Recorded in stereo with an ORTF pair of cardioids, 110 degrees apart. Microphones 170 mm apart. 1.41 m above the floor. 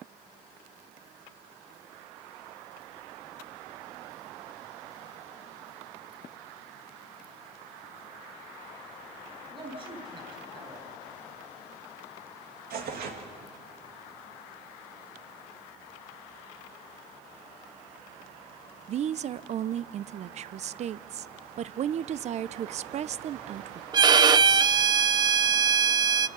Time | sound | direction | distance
9.5 | a woman speaking | 35° right | 9 m
12.7 | tearing paper | 65° right | 2.5 m
18.9 | a woman speaking | 45° right | 0.5 m
23.9 | a violin | 25° right | 0.5 m